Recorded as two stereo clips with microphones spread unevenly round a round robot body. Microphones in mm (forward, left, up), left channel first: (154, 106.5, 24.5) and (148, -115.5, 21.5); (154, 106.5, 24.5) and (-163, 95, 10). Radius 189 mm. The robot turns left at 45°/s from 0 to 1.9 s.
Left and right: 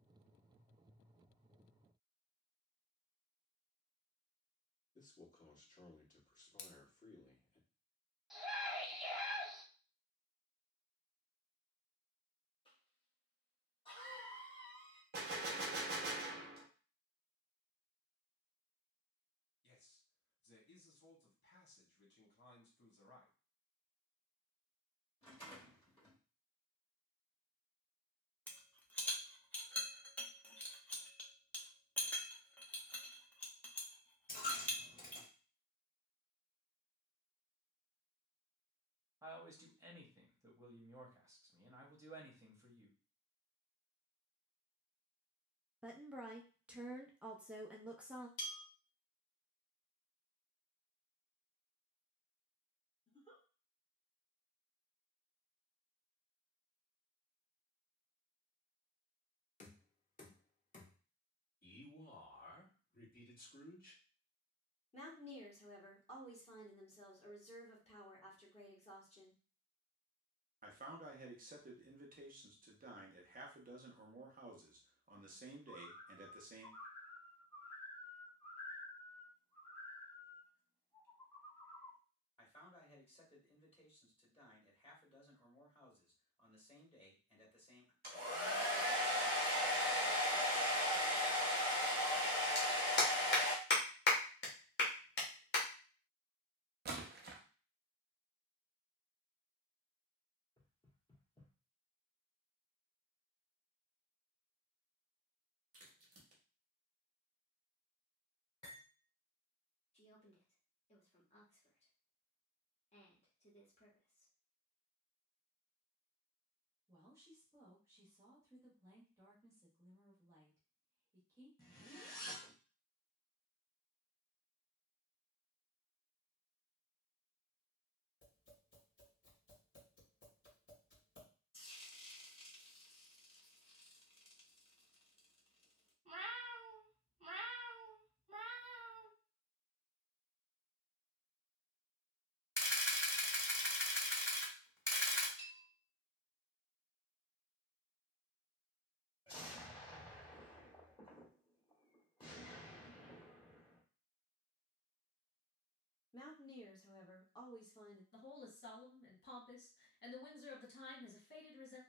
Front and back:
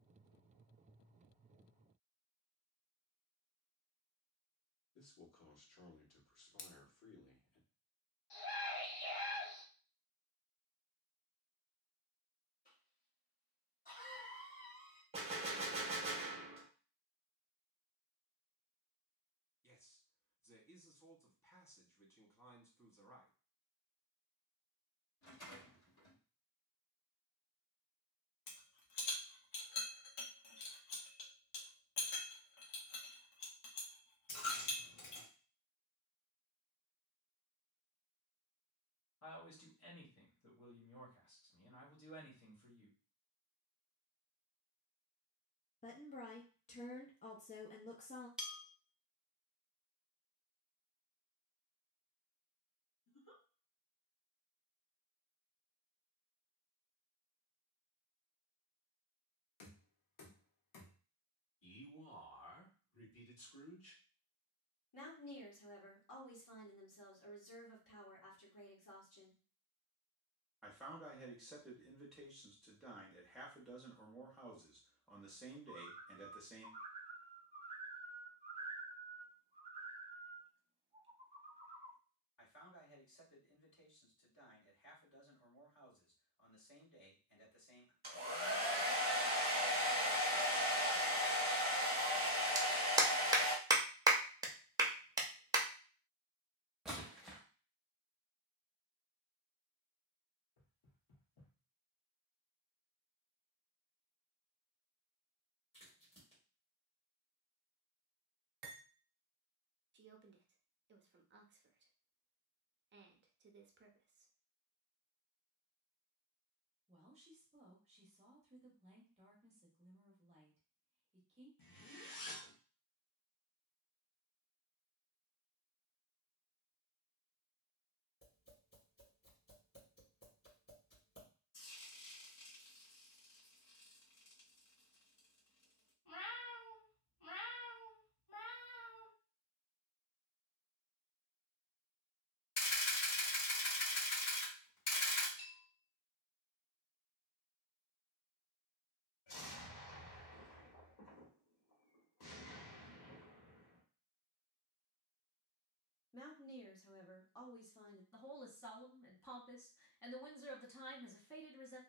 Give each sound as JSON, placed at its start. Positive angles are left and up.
{"t": 5.0, "sound": "a man speaking", "azimuth_deg": 35, "distance_m": 1.7}
{"t": 6.6, "sound": "scissors", "azimuth_deg": 60, "distance_m": 0.6}
{"t": 8.3, "sound": "a scream", "azimuth_deg": -5, "distance_m": 1.5}
{"t": 12.7, "sound": "a cough", "azimuth_deg": 45, "distance_m": 1.1}
{"t": 15.1, "sound": "a gunshot", "azimuth_deg": -115, "distance_m": 0.6}
{"t": 19.6, "sound": "a man speaking", "azimuth_deg": 85, "distance_m": 1.4}
{"t": 25.2, "sound": "a rattle", "azimuth_deg": 25, "distance_m": 2.0}
{"t": 28.5, "sound": "a rattle", "azimuth_deg": 5, "distance_m": 1.0}
{"t": 34.3, "sound": "a dropped coin", "azimuth_deg": 35, "distance_m": 1.3}
{"t": 39.2, "sound": "a man speaking", "azimuth_deg": -20, "distance_m": 1.3}
{"t": 45.8, "sound": "a woman speaking", "azimuth_deg": -20, "distance_m": 0.5}
{"t": 48.4, "sound": "a bell", "azimuth_deg": 95, "distance_m": 0.8}
{"t": 53.1, "sound": "a giggle", "azimuth_deg": 20, "distance_m": 1.5}
{"t": 59.6, "sound": "knocking", "azimuth_deg": 30, "distance_m": 1.1}
{"t": 61.6, "sound": "a man speaking", "azimuth_deg": 45, "distance_m": 1.8}
{"t": 64.9, "sound": "a woman speaking", "azimuth_deg": 25, "distance_m": 1.7}
{"t": 70.6, "sound": "a man speaking", "azimuth_deg": -90, "distance_m": 0.7}
{"t": 75.7, "sound": "a bird", "azimuth_deg": 140, "distance_m": 0.5}
{"t": 82.4, "sound": "a man speaking", "azimuth_deg": 25, "distance_m": 2.0}
{"t": 88.0, "sound": "a hair dryer", "azimuth_deg": -125, "distance_m": 0.6}
{"t": 92.5, "sound": "a clap", "azimuth_deg": 110, "distance_m": 0.8}
{"t": 96.8, "sound": "a splash", "azimuth_deg": -90, "distance_m": 0.6}
{"t": 100.6, "sound": "knocking", "azimuth_deg": 20, "distance_m": 1.2}
{"t": 105.7, "sound": "a crack", "azimuth_deg": -65, "distance_m": 1.3}
{"t": 108.6, "sound": "cutlery clinking", "azimuth_deg": 170, "distance_m": 0.8}
{"t": 109.9, "sound": "a woman speaking", "azimuth_deg": 145, "distance_m": 0.8}
{"t": 116.9, "sound": "a woman speaking", "azimuth_deg": -150, "distance_m": 0.9}
{"t": 121.6, "sound": "a zipper", "azimuth_deg": 15, "distance_m": 2.0}
{"t": 128.2, "sound": "tapping", "azimuth_deg": 60, "distance_m": 2.0}
{"t": 131.5, "sound": "frying", "azimuth_deg": 20, "distance_m": 2.0}
{"t": 136.1, "sound": "a cat meowing", "azimuth_deg": -30, "distance_m": 1.1}
{"t": 142.6, "sound": "a camera shutter", "azimuth_deg": 10, "distance_m": 1.7}
{"t": 145.4, "sound": "a bell", "azimuth_deg": 30, "distance_m": 1.7}
{"t": 149.3, "sound": "an explosion", "azimuth_deg": 20, "distance_m": 1.7}
{"t": 156.1, "sound": "a woman speaking", "azimuth_deg": 65, "distance_m": 0.8}
{"t": 158.1, "sound": "a woman speaking", "azimuth_deg": 85, "distance_m": 1.5}